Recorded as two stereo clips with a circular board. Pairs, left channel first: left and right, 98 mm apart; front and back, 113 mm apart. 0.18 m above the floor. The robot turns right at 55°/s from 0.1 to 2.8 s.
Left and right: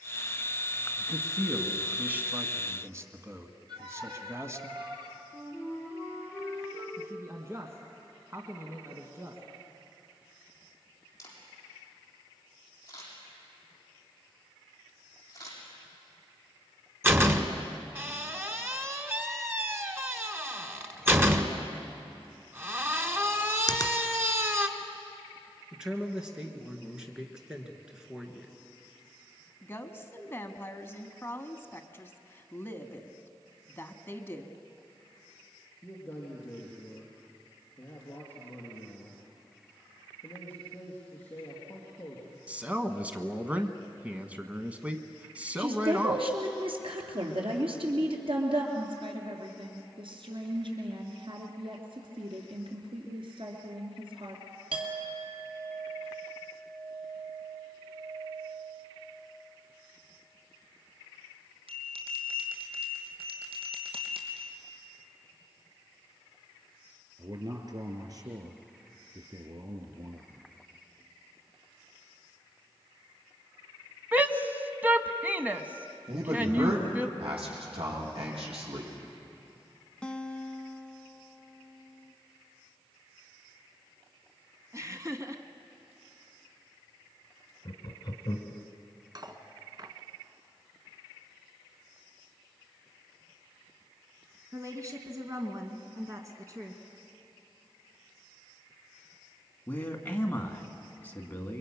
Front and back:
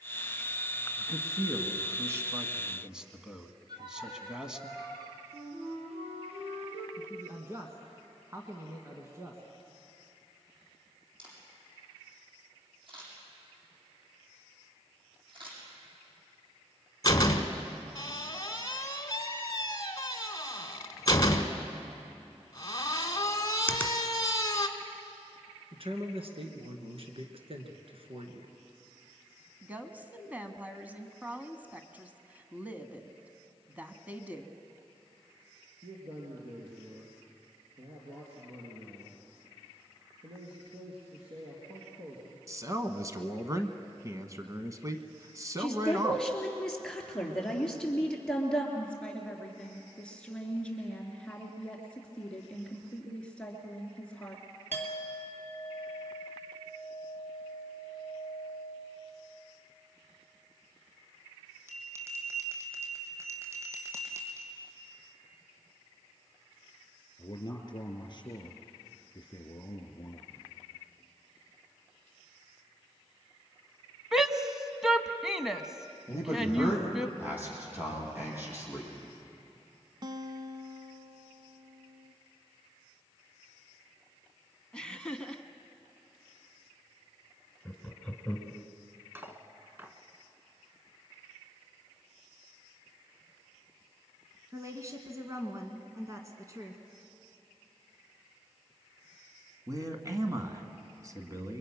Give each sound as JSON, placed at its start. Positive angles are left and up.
{"t": 1.0, "sound": "a man speaking", "azimuth_deg": 155, "distance_m": 1.5}
{"t": 3.7, "sound": "a violin", "azimuth_deg": -130, "distance_m": 4.0}
{"t": 5.3, "sound": "a flute", "azimuth_deg": -160, "distance_m": 5.0}
{"t": 7.0, "sound": "a man speaking", "azimuth_deg": -130, "distance_m": 1.8}
{"t": 11.2, "sound": "a camera shutter", "azimuth_deg": 140, "distance_m": 7.0}
{"t": 17.0, "sound": "a door slam", "azimuth_deg": -35, "distance_m": 1.5}
{"t": 23.7, "sound": "a finger snap", "azimuth_deg": 70, "distance_m": 1.8}
{"t": 25.7, "sound": "a man speaking", "azimuth_deg": -170, "distance_m": 2.5}
{"t": 29.6, "sound": "a woman speaking", "azimuth_deg": 125, "distance_m": 1.3}
{"t": 35.8, "sound": "a man speaking", "azimuth_deg": 160, "distance_m": 4.0}
{"t": 42.5, "sound": "a man speaking", "azimuth_deg": -155, "distance_m": 1.2}
{"t": 45.6, "sound": "a woman speaking", "azimuth_deg": -80, "distance_m": 3.5}
{"t": 48.7, "sound": "a woman speaking", "azimuth_deg": -80, "distance_m": 2.5}
{"t": 54.7, "sound": "a clink", "azimuth_deg": -70, "distance_m": 3.0}
{"t": 61.7, "sound": "a bell", "azimuth_deg": -110, "distance_m": 2.5}
{"t": 67.2, "sound": "a man speaking", "azimuth_deg": -45, "distance_m": 3.0}
{"t": 74.1, "sound": "a shout", "azimuth_deg": -100, "distance_m": 1.0}
{"t": 76.1, "sound": "a man speaking", "azimuth_deg": -105, "distance_m": 7.0}
{"t": 80.0, "sound": "a guitar", "azimuth_deg": 165, "distance_m": 0.8}
{"t": 84.7, "sound": "laughter", "azimuth_deg": -75, "distance_m": 1.2}
{"t": 87.7, "sound": "laughter", "azimuth_deg": 80, "distance_m": 1.4}
{"t": 89.2, "sound": "cutlery clinking", "azimuth_deg": -115, "distance_m": 1.1}
{"t": 94.5, "sound": "a woman speaking", "azimuth_deg": -130, "distance_m": 2.0}
{"t": 99.7, "sound": "a man speaking", "azimuth_deg": 150, "distance_m": 1.9}